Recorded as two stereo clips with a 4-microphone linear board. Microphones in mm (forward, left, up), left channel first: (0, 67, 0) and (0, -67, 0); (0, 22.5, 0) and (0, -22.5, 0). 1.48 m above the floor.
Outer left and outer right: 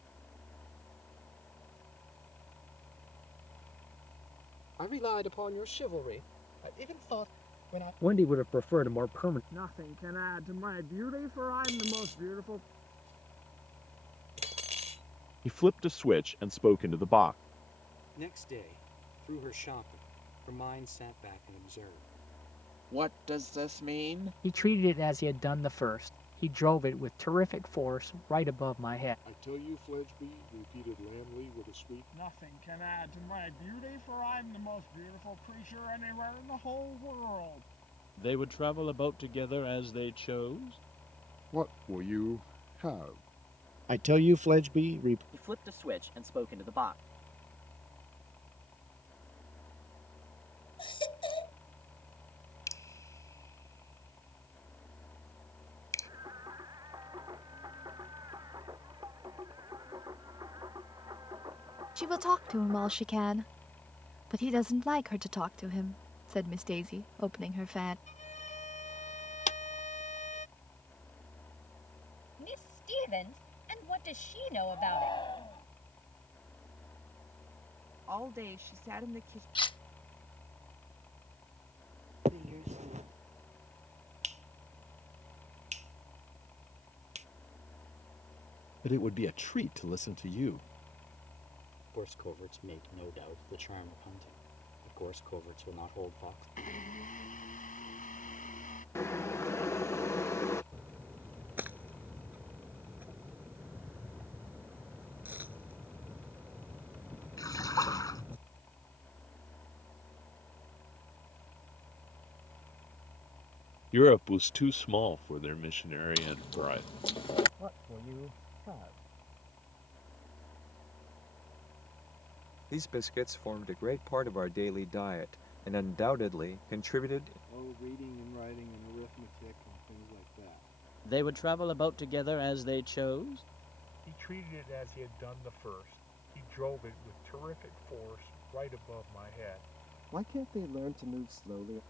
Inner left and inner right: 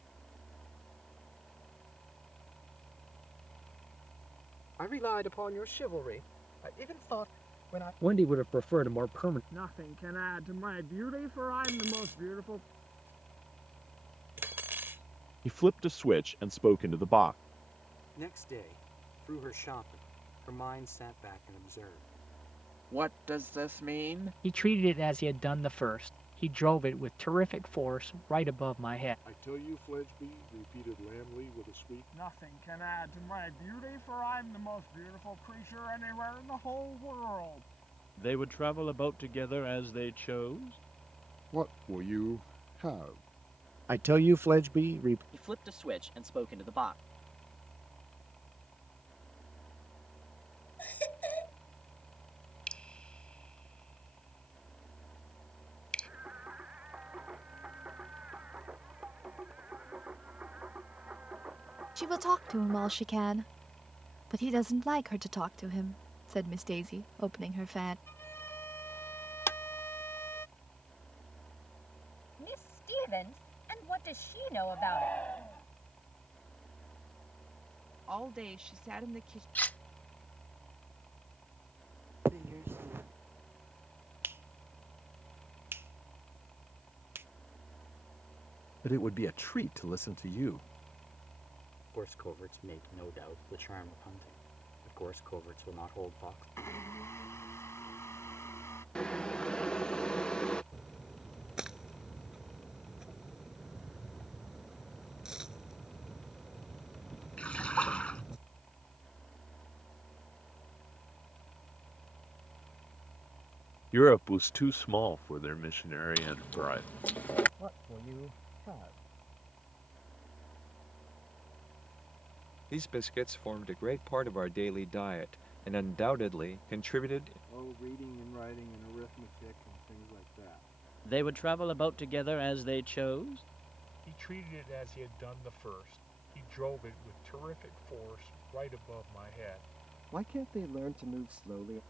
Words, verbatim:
I relied upon your chivalry. I even thought when I... Wendy would have preferred a more permanent... Nothing can add to my beauty, for I'm the most beautiful... He flipped a switch and spoke into the box. Next day, through her shopping, her mind sat back and observed. What does this mean? He treated it as he had done the first. He drove it with terrific force right above my head. I tell you, Fledgeby, repeated Lamley with a sweep. Nothing can add to my beauty, for I'm the most beautiful creature anywhere in the whole world. They would travel about together as they chose? What will you have? I tell you, Fledgeby, repeat. He flipped a switch and spoke into the box. She will talk to him all she can. But he doesn't like her to talk to him, said Miss Daisy, opening her fan. Miss Stevens? And what does she know about it? All day she sat in the kitchen. But it would be a treat to listen to you. Gorse coverts make, no doubt, the charm of hunting. But gorse coverts will not hold fox. Europe was too small for their missionary enterprise. What will you have? These biscuits formed a great part of our daily diet, and undoubtedly contributed... Oh, reading and writing and arithmetic and things like that. They would travel about together as they chose? He treated it as he had done the first. He drove it with terrific force right above my head. Why can't they learn to move slowly?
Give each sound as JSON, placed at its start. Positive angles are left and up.
{"t": 4.8, "sound": "a man speaking", "side_deg": 45}
{"t": 8.0, "sound": "a man speaking", "side_deg": 15}
{"t": 9.5, "sound": "a woman speaking", "side_deg": -25}
{"t": 11.6, "sound": "cutlery clinking", "side_deg": -55}
{"t": 15.4, "sound": "a man speaking", "side_deg": -5}
{"t": 18.2, "sound": "a man speaking", "side_deg": 85}
{"t": 22.9, "sound": "a woman speaking", "side_deg": -50}
{"t": 24.4, "sound": "a man speaking", "side_deg": 25}
{"t": 29.2, "sound": "a man speaking", "side_deg": 55}
{"t": 32.1, "sound": "a woman speaking", "side_deg": 75}
{"t": 38.2, "sound": "a man speaking", "side_deg": 40}
{"t": 41.5, "sound": "a man speaking", "side_deg": -5}
{"t": 43.9, "sound": "a man speaking", "side_deg": -65}
{"t": 45.3, "sound": "a man speaking", "side_deg": -15}
{"t": 50.8, "sound": "a baby crying", "side_deg": 40}
{"t": 52.7, "sound": "dripping", "side_deg": 25}
{"t": 56.0, "sound": "singing", "side_deg": -30}
{"t": 62.0, "sound": "a woman speaking", "side_deg": -5}
{"t": 68.1, "sound": "a violin", "side_deg": 65}
{"t": 69.5, "sound": "a clap", "side_deg": 70}
{"t": 72.4, "sound": "a woman speaking", "side_deg": 70}
{"t": 74.7, "sound": "a shout", "side_deg": 35}
{"t": 78.1, "sound": "a woman speaking", "side_deg": -20}
{"t": 79.5, "sound": "cutlery clinking", "side_deg": 40}
{"t": 82.2, "sound": "a finger snap", "side_deg": -60}
{"t": 88.8, "sound": "a man speaking", "side_deg": 65}
{"t": 91.9, "sound": "a man speaking", "side_deg": 60}
{"t": 96.6, "sound": "a blender", "side_deg": 85}
{"t": 99.0, "sound": "boiling", "side_deg": 20}
{"t": 100.7, "sound": "a splash", "side_deg": -15}
{"t": 107.4, "sound": "a splash", "side_deg": 25}
{"t": 113.9, "sound": "a man speaking", "side_deg": 60}
{"t": 116.2, "sound": "chewing", "side_deg": 40}
{"t": 117.6, "sound": "a man speaking", "side_deg": -20}
{"t": 122.7, "sound": "a man speaking", "side_deg": 25}
{"t": 127.5, "sound": "a man speaking", "side_deg": 85}
{"t": 131.1, "sound": "a man speaking", "side_deg": 30}
{"t": 134.1, "sound": "a man speaking", "side_deg": 15}
{"t": 140.1, "sound": "a man speaking", "side_deg": -35}